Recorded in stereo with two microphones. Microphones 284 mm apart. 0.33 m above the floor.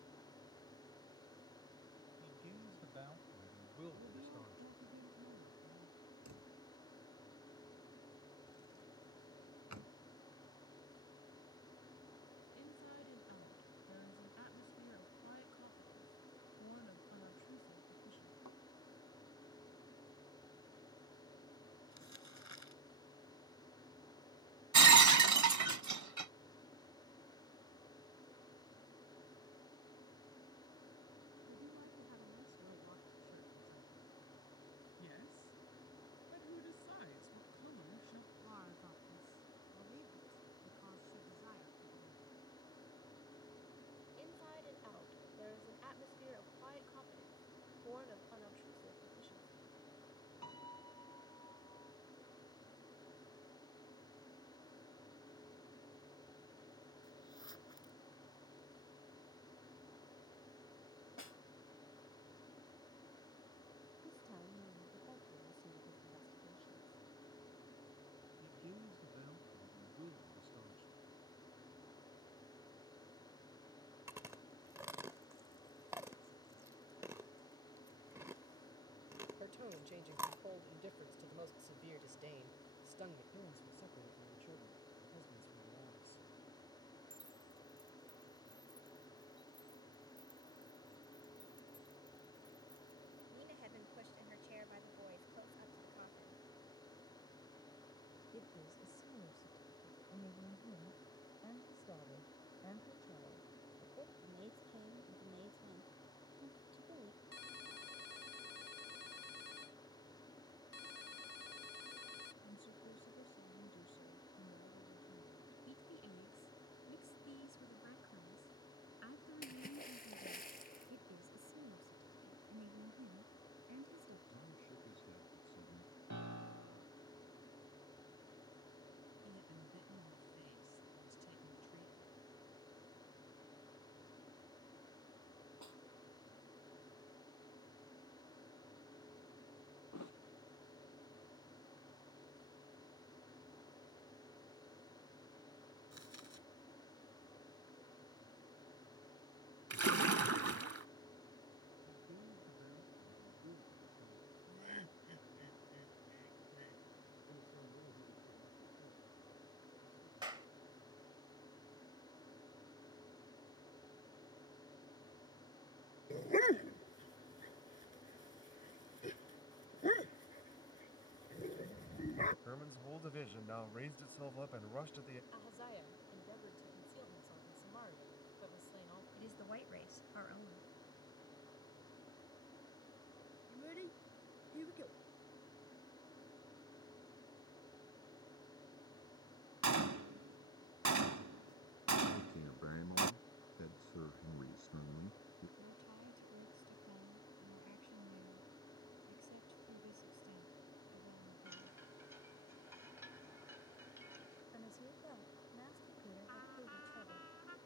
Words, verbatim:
He gazed about with bewildered astonishment. Inside and out, there is an atmosphere of quiet confidence, born of unobtrusive efficiency. Yes, but who decides what color shall our darkness? Believe it, because she desires to believe it. Inside and out, there is an atmosphere of quiet confidence, born of unobtrusive efficiency. This time, you will need the help in this investigations. He gazed about with bewildered astonishment. Her tone, changing from cold indifference to the most severe disdain, stung me. Parents were separated from their children, husbands from their wives. Nina had been pushed in her chair by the boys close up to the coffin. It is a similar certificate enabling him and his daughter and her child. If the maids came and the maids went, to believe. And so Crucible saw and do so, and the Lord will heal. Beat the eggs, mix these with the breadcrumbs, add the remaining ingredients. It is a similar certificate enabling him and his daughter. Tom shook his head and said nothing. He had been bitten in the face and was taking treatment. Herman's whole division now raised itself up and rushed at the... Ahaziah endeavored to conceal himself in Samaria, but was slain all. It is the white race, our own. You ready? Here we go. King of Bramall, said Sir Henry sternly. There are tides roots to come, and our action now, except for this extent, around the world. And as he fell, Master Peter had hated trouble.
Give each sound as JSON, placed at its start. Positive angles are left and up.
{"t": 2.2, "sound": "a man speaking", "side_deg": -20}
{"t": 3.9, "sound": "a woman speaking", "side_deg": -65}
{"t": 6.2, "sound": "a drawer", "side_deg": -75}
{"t": 12.6, "sound": "a woman speaking", "side_deg": 50}
{"t": 18.4, "sound": "a thud", "side_deg": 90}
{"t": 21.9, "sound": "crumpling", "side_deg": 75}
{"t": 24.7, "sound": "breaking glass", "side_deg": -80}
{"t": 31.5, "sound": "a woman speaking", "side_deg": -55}
{"t": 35.0, "sound": "a woman speaking", "side_deg": 50}
{"t": 38.4, "sound": "a man speaking", "side_deg": -10}
{"t": 44.2, "sound": "a woman speaking", "side_deg": -5}
{"t": 50.4, "sound": "a piano", "side_deg": -80}
{"t": 57.0, "sound": "a zipper", "side_deg": 15}
{"t": 61.2, "sound": "a snare drum", "side_deg": 45}
{"t": 64.0, "sound": "a woman speaking", "side_deg": 0}
{"t": 68.4, "sound": "a man speaking", "side_deg": -20}
{"t": 74.1, "sound": "chewing", "side_deg": -10}
{"t": 79.4, "sound": "a man speaking", "side_deg": -25}
{"t": 83.3, "sound": "a man speaking", "side_deg": 20}
{"t": 87.1, "sound": "keys jangling", "side_deg": -85}
{"t": 93.3, "sound": "a woman speaking", "side_deg": -35}
{"t": 98.3, "sound": "a woman speaking", "side_deg": 15}
{"t": 104.2, "sound": "a woman speaking", "side_deg": -20}
{"t": 107.3, "sound": "a ringtone", "side_deg": 55}
{"t": 112.4, "sound": "a woman speaking", "side_deg": 40}
{"t": 115.7, "sound": "a woman speaking", "side_deg": 50}
{"t": 119.4, "sound": "a splash", "side_deg": 30}
{"t": 120.9, "sound": "a woman speaking", "side_deg": -65}
{"t": 124.3, "sound": "a man speaking", "side_deg": 40}
{"t": 126.1, "sound": "a piano", "side_deg": -85}
{"t": 129.2, "sound": "a woman speaking", "side_deg": -60}
{"t": 135.6, "sound": "a snare drum", "side_deg": -85}
{"t": 139.9, "sound": "a thud", "side_deg": 75}
{"t": 145.9, "sound": "chewing", "side_deg": -65}
{"t": 149.7, "sound": "a splash", "side_deg": -60}
{"t": 151.8, "sound": "a man speaking", "side_deg": -65}
{"t": 154.5, "sound": "laughter", "side_deg": -25}
{"t": 157.3, "sound": "a man speaking", "side_deg": 40}
{"t": 160.2, "sound": "a clap", "side_deg": -15}
{"t": 166.1, "sound": "a dog barking", "side_deg": 25}
{"t": 172.4, "sound": "a man speaking", "side_deg": 5}
{"t": 175.3, "sound": "a woman speaking", "side_deg": 20}
{"t": 179.2, "sound": "a woman speaking", "side_deg": 50}
{"t": 183.5, "sound": "a child speaking", "side_deg": 10}
{"t": 189.6, "sound": "a gunshot", "side_deg": -80}
{"t": 192.1, "sound": "a man speaking", "side_deg": 75}
{"t": 195.6, "sound": "a woman speaking", "side_deg": -75}
{"t": 201.4, "sound": "a chime", "side_deg": -10}
{"t": 204.5, "sound": "a woman speaking", "side_deg": 10}
{"t": 206.3, "sound": "a trumpet", "side_deg": 75}